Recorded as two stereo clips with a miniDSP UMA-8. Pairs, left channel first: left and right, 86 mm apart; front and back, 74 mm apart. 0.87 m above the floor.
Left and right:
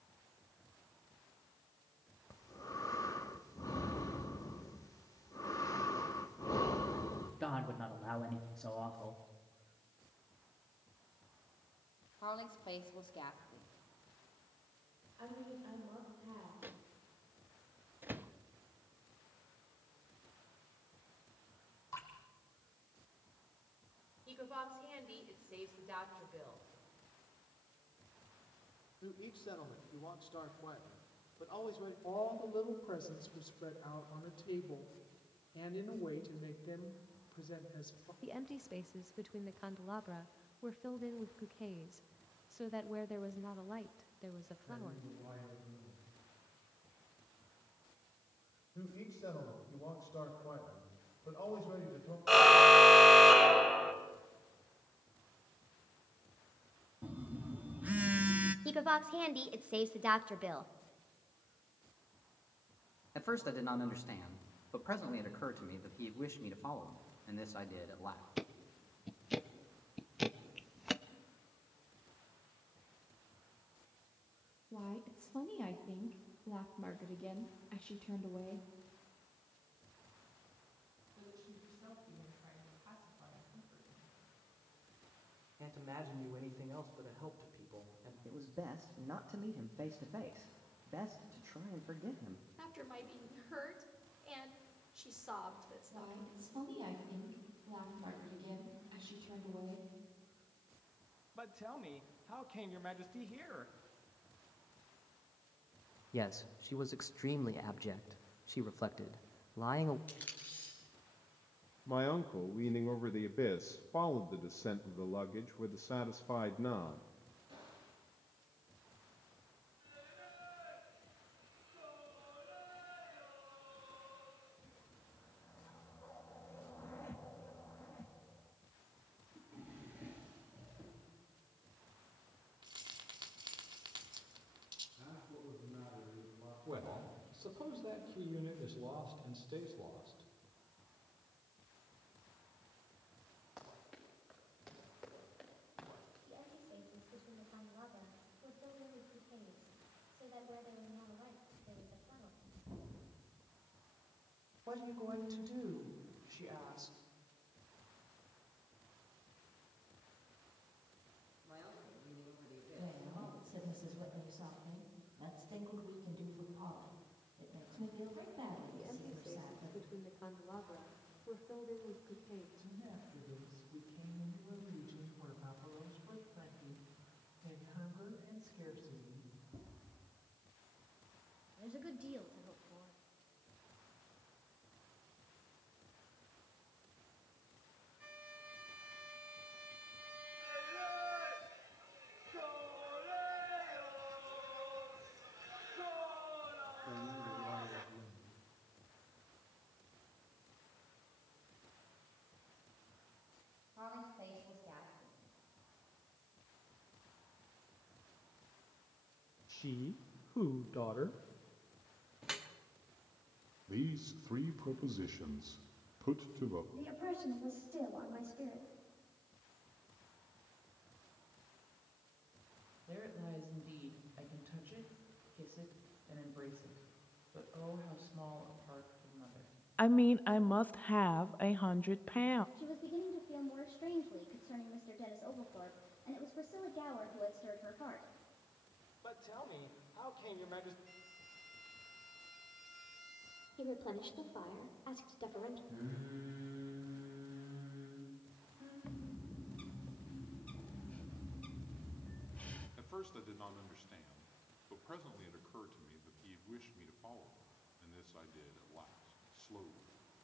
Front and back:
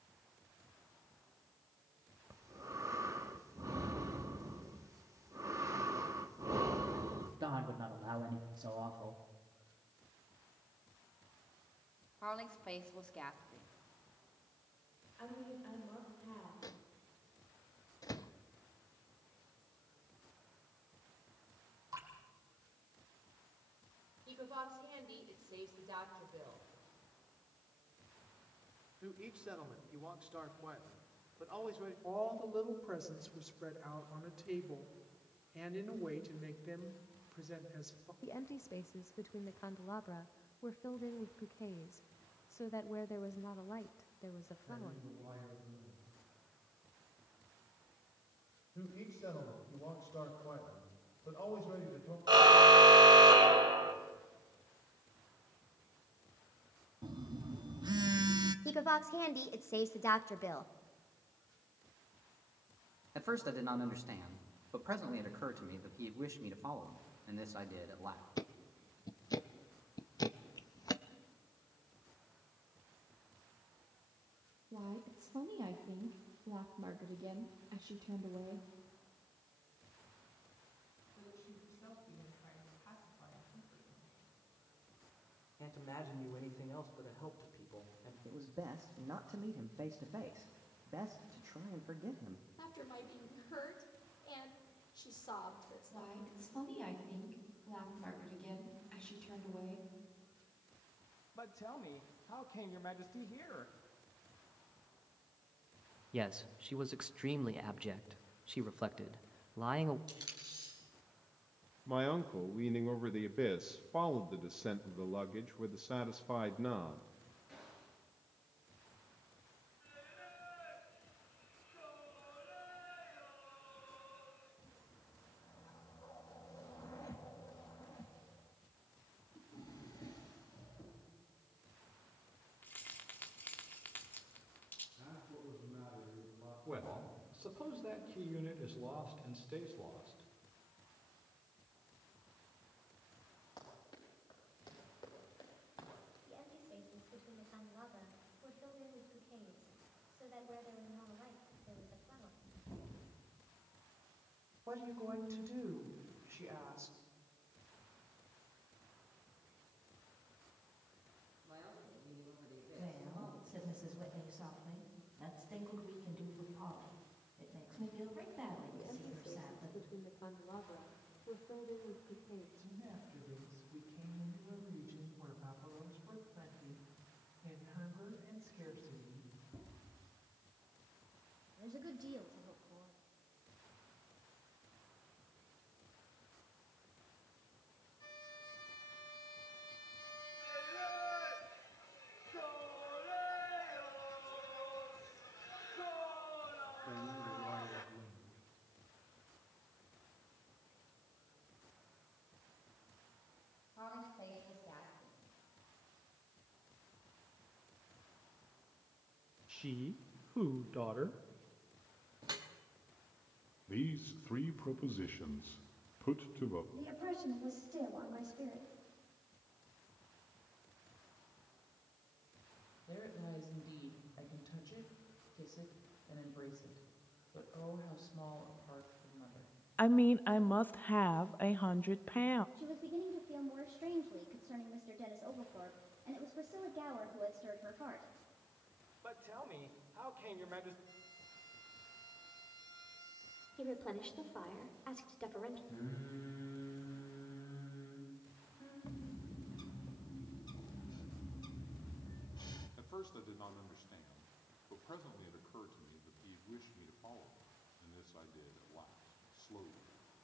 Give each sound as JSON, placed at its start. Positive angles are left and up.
{"t": 2.3, "sound": "breathing", "azimuth_deg": 135, "distance_m": 1.1}
{"t": 7.4, "sound": "a man speaking", "azimuth_deg": 175, "distance_m": 1.6}
{"t": 12.2, "sound": "a woman speaking", "azimuth_deg": 75, "distance_m": 1.6}
{"t": 15.2, "sound": "a woman speaking", "azimuth_deg": -70, "distance_m": 4.5}
{"t": 16.6, "sound": "a microwave", "azimuth_deg": -25, "distance_m": 0.5}
{"t": 21.9, "sound": "dripping", "azimuth_deg": 145, "distance_m": 6.0}
{"t": 24.3, "sound": "a woman speaking", "azimuth_deg": -165, "distance_m": 3.0}
{"t": 29.0, "sound": "a man speaking", "azimuth_deg": 105, "distance_m": 1.8}
{"t": 32.0, "sound": "a woman speaking", "azimuth_deg": 95, "distance_m": 2.5}
{"t": 38.2, "sound": "a woman speaking", "azimuth_deg": -5, "distance_m": 0.7}
{"t": 44.7, "sound": "a man speaking", "azimuth_deg": -145, "distance_m": 4.5}
{"t": 48.8, "sound": "a man speaking", "azimuth_deg": 40, "distance_m": 3.5}
{"t": 52.3, "sound": "a car horn", "azimuth_deg": 180, "distance_m": 2.0}
{"t": 57.0, "sound": "a phone buzzing", "azimuth_deg": -160, "distance_m": 0.7}
{"t": 58.6, "sound": "a woman speaking", "azimuth_deg": -25, "distance_m": 0.8}
{"t": 63.1, "sound": "a man speaking", "azimuth_deg": 140, "distance_m": 1.8}
{"t": 68.4, "sound": "ticking", "azimuth_deg": 0, "distance_m": 0.5}
{"t": 74.7, "sound": "a woman speaking", "azimuth_deg": 165, "distance_m": 1.3}
{"t": 81.2, "sound": "a woman speaking", "azimuth_deg": -45, "distance_m": 7.5}
{"t": 85.6, "sound": "a man speaking", "azimuth_deg": -40, "distance_m": 3.0}
{"t": 88.2, "sound": "a man speaking", "azimuth_deg": -140, "distance_m": 1.3}
{"t": 92.6, "sound": "a woman speaking", "azimuth_deg": -10, "distance_m": 3.0}
{"t": 95.9, "sound": "a woman speaking", "azimuth_deg": -80, "distance_m": 7.5}
{"t": 101.3, "sound": "a man speaking", "azimuth_deg": -10, "distance_m": 1.2}
{"t": 106.1, "sound": "a man speaking", "azimuth_deg": 105, "distance_m": 0.7}
{"t": 110.1, "sound": "tape being pulled", "azimuth_deg": 160, "distance_m": 4.5}
{"t": 111.9, "sound": "a man speaking", "azimuth_deg": 105, "distance_m": 0.7}
{"t": 117.5, "sound": "a gunshot", "azimuth_deg": -95, "distance_m": 9.0}
{"t": 119.8, "sound": "singing", "azimuth_deg": -70, "distance_m": 4.5}
{"t": 124.6, "sound": "a whoosh", "azimuth_deg": 30, "distance_m": 1.3}
{"t": 129.3, "sound": "a drawer", "azimuth_deg": -20, "distance_m": 7.5}
{"t": 132.6, "sound": "keys jangling", "azimuth_deg": -65, "distance_m": 1.5}
{"t": 135.0, "sound": "a man speaking", "azimuth_deg": -135, "distance_m": 8.5}
{"t": 136.7, "sound": "a man speaking", "azimuth_deg": -110, "distance_m": 3.5}
{"t": 143.6, "sound": "running footsteps", "azimuth_deg": -5, "distance_m": 7.0}
{"t": 146.3, "sound": "a woman speaking", "azimuth_deg": -105, "distance_m": 5.0}
{"t": 151.5, "sound": "breathing", "azimuth_deg": -55, "distance_m": 5.0}
{"t": 154.7, "sound": "a woman speaking", "azimuth_deg": -130, "distance_m": 4.0}
{"t": 161.4, "sound": "a man speaking", "azimuth_deg": -145, "distance_m": 7.5}
{"t": 162.8, "sound": "a woman speaking", "azimuth_deg": -105, "distance_m": 8.0}
{"t": 168.7, "sound": "a woman speaking", "azimuth_deg": 15, "distance_m": 2.5}
{"t": 172.6, "sound": "a woman speaking", "azimuth_deg": -130, "distance_m": 7.0}
{"t": 179.5, "sound": "tapping", "azimuth_deg": -115, "distance_m": 9.5}
{"t": 181.6, "sound": "a woman speaking", "azimuth_deg": -165, "distance_m": 1.7}
{"t": 188.0, "sound": "a violin", "azimuth_deg": -15, "distance_m": 2.5}
{"t": 190.4, "sound": "singing", "azimuth_deg": -40, "distance_m": 1.5}
{"t": 196.8, "sound": "a man speaking", "azimuth_deg": 60, "distance_m": 1.6}
{"t": 203.8, "sound": "a woman speaking", "azimuth_deg": -40, "distance_m": 4.5}
{"t": 209.5, "sound": "a woman speaking", "azimuth_deg": 105, "distance_m": 0.7}
{"t": 212.2, "sound": "dripping", "azimuth_deg": -175, "distance_m": 1.4}
{"t": 213.7, "sound": "a man speaking", "azimuth_deg": -60, "distance_m": 1.0}
{"t": 216.7, "sound": "a woman speaking", "azimuth_deg": -150, "distance_m": 6.5}
{"t": 222.9, "sound": "a woman speaking", "azimuth_deg": -25, "distance_m": 4.0}
{"t": 229.8, "sound": "a woman speaking", "azimuth_deg": 35, "distance_m": 0.6}
{"t": 232.6, "sound": "a woman speaking", "azimuth_deg": 135, "distance_m": 1.8}
{"t": 239.0, "sound": "a man speaking", "azimuth_deg": 120, "distance_m": 2.5}
{"t": 240.9, "sound": "a violin", "azimuth_deg": -5, "distance_m": 2.5}
{"t": 243.6, "sound": "a woman speaking", "azimuth_deg": 75, "distance_m": 3.0}
{"t": 245.7, "sound": "singing", "azimuth_deg": -45, "distance_m": 6.0}
{"t": 248.8, "sound": "a bird", "azimuth_deg": 15, "distance_m": 0.9}
{"t": 252.8, "sound": "a man speaking", "azimuth_deg": 5, "distance_m": 1.8}